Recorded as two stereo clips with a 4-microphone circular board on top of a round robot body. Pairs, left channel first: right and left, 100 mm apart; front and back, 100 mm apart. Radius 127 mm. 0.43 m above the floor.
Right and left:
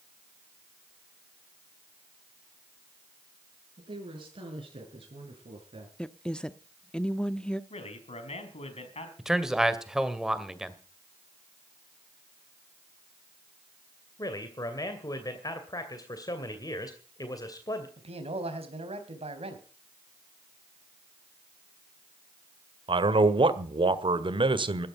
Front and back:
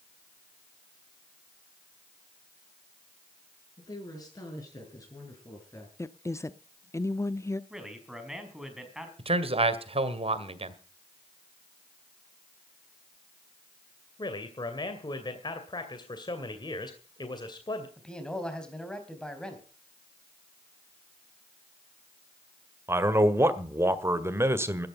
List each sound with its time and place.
3.8 s a woman speaking: 50° left, 7 m; by 5.9 s 65° left, 6.5 m
6.0 s a woman speaking: 15° right, 0.9 m
7.7 s a man speaking: 95° right, 4.5 m
9.2 s a man speaking: 175° left, 2 m
14.2 s a man speaking: 40° right, 2.5 m
18.0 s a man speaking: 80° left, 4 m
22.9 s a man speaking: 115° left, 1.7 m